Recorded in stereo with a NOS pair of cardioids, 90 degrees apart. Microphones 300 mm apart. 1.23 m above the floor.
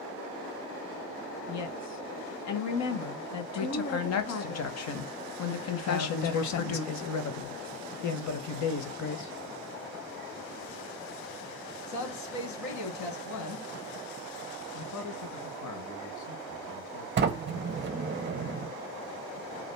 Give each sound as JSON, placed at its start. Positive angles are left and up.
{"t": 1.5, "sound": "a woman speaking", "azimuth_deg": 60, "distance_m": 0.9}
{"t": 3.5, "sound": "a woman speaking", "azimuth_deg": 60, "distance_m": 0.9}
{"t": 5.9, "sound": "a man speaking", "azimuth_deg": 65, "distance_m": 0.9}
{"t": 11.9, "sound": "a woman speaking", "azimuth_deg": 65, "distance_m": 1.2}
{"t": 14.7, "sound": "a man speaking", "azimuth_deg": 70, "distance_m": 1.3}
{"t": 17.2, "sound": "a sliding door", "azimuth_deg": -35, "distance_m": 0.6}